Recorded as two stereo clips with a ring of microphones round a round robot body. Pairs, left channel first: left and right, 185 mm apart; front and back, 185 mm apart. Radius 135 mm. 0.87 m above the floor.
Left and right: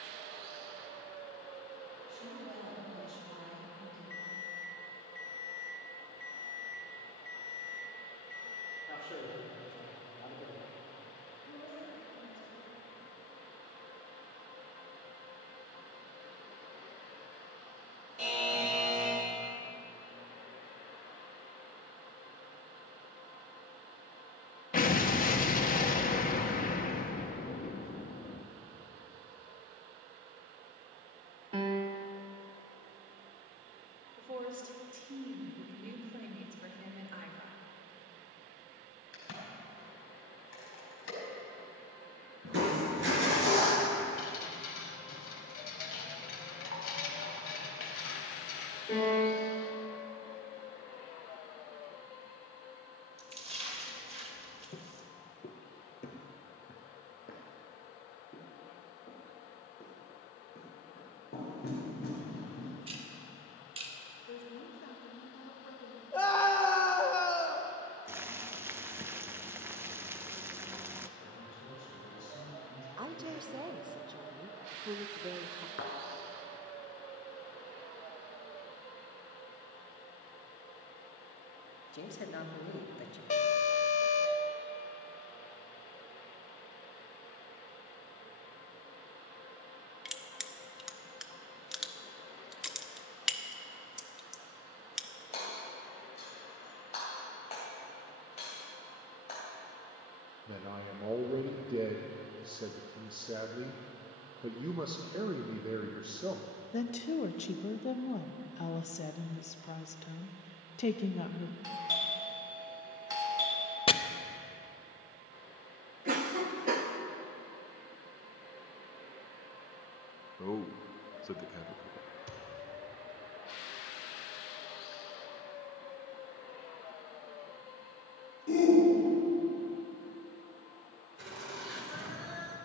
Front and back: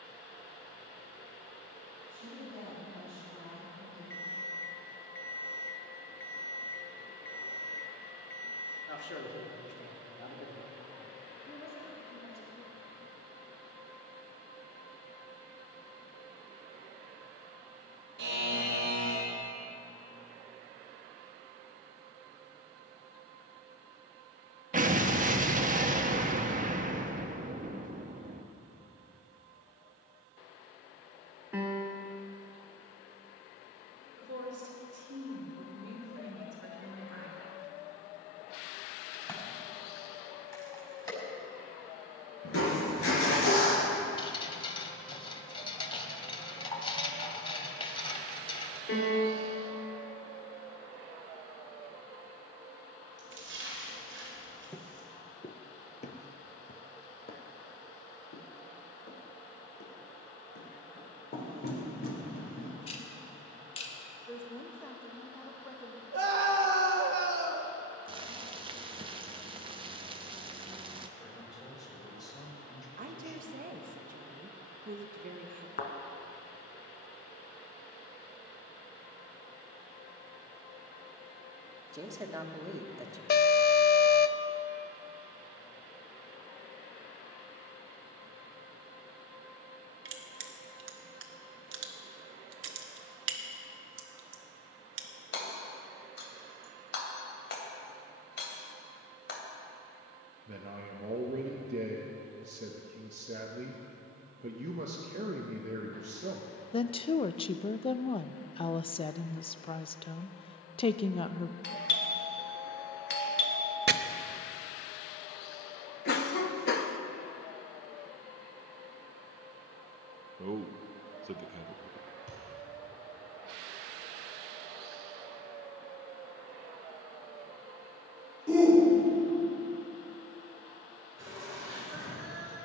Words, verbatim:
Sure, yeah, you mentioned bread and cooking. Yeah, it was good. How about you? The forest teemed with new playmates for him and Ivor. There's one fountain he never recognized. I dare say, said Julie, who looked very humble. Jace had not believed that Julie. Then I am already dead, said the king sadly, but you must carry me there yourself. Then two are cheaper than one, Alice said in a surprised tone, taking up her. Oh, said the caterpillar.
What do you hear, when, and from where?
2.1 s a woman speaking: 95° right, 6 m; by 4.0 s 90° right, 7.5 m
4.1 s an alarm clock: 75° left, 1.5 m
8.9 s a man speaking: 20° left, 2 m
11.4 s a woman speaking: 30° left, 6 m
18.2 s a buzzer: 135° right, 3 m
24.7 s an explosion: 135° left, 1.0 m
31.5 s a piano: 110° right, 0.8 m
34.2 s a woman speaking: 135° right, 2 m
39.1 s a crack: 70° left, 5.5 m
42.4 s crushing: 40° right, 4.5 m
44.2 s dripping: 60° left, 1.3 m
48.9 s a piano: 15° left, 3 m
53.2 s a splash: 145° right, 2.5 m
54.7 s footsteps: 90° left, 1.0 m; by 62.3 s 20° left, 5 m
61.3 s knocking: 35° left, 2.5 m
62.9 s ticking: 45° right, 1.1 m
64.3 s a woman speaking: 80° left, 1.5 m
66.1 s a scream: 170° left, 1.2 m
68.1 s boiling: 155° right, 0.6 m
71.2 s a man speaking: 70° left, 4 m
73.0 s a woman speaking: 150° right, 0.8 m
75.8 s a thud: 40° left, 1.6 m
81.9 s a man speaking: 105° left, 1.4 m
83.3 s an alarm: 35° left, 0.6 m
90.0 s crushing: straight behind, 1.1 m
95.3 s hammering: 25° left, 2.5 m
100.5 s a man speaking: 145° right, 0.9 m
106.7 s a woman speaking: 50° left, 0.6 m
111.6 s a doorbell: 20° right, 1.5 m
113.9 s chopping: 150° left, 0.7 m
116.0 s a cough: 40° right, 0.8 m
120.4 s a man speaking: 155° left, 0.5 m
122.3 s a thud: 115° right, 1.5 m
128.5 s a shout: 100° left, 2.5 m
131.2 s laughter: 105° right, 4.5 m